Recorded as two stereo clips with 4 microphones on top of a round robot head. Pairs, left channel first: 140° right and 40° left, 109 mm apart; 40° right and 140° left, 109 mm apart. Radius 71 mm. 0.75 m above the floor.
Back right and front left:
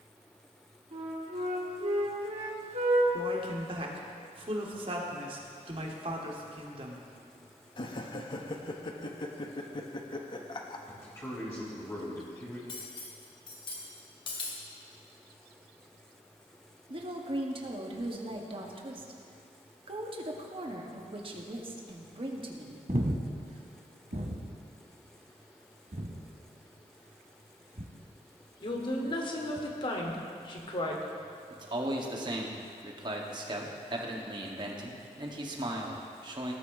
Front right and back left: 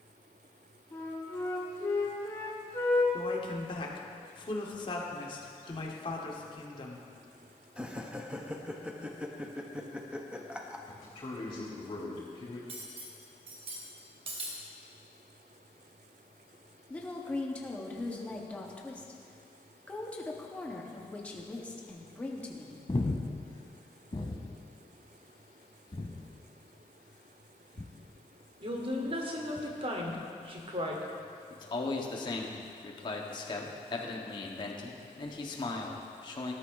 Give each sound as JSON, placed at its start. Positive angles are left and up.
{"t": 0.9, "sound": "a flute", "azimuth_deg": 25, "distance_m": 2.0}
{"t": 3.1, "sound": "a man speaking", "azimuth_deg": 5, "distance_m": 2.0}
{"t": 7.8, "sound": "laughter", "azimuth_deg": -140, "distance_m": 1.1}
{"t": 10.9, "sound": "a man speaking", "azimuth_deg": -75, "distance_m": 4.0}
{"t": 12.7, "sound": "cutlery clinking", "azimuth_deg": 175, "distance_m": 2.5}
{"t": 16.9, "sound": "a woman speaking", "azimuth_deg": 40, "distance_m": 1.6}
{"t": 22.9, "sound": "breathing", "azimuth_deg": 15, "distance_m": 1.3}
{"t": 28.6, "sound": "a woman speaking", "azimuth_deg": 175, "distance_m": 2.0}
{"t": 31.5, "sound": "a man speaking", "azimuth_deg": 0, "distance_m": 1.8}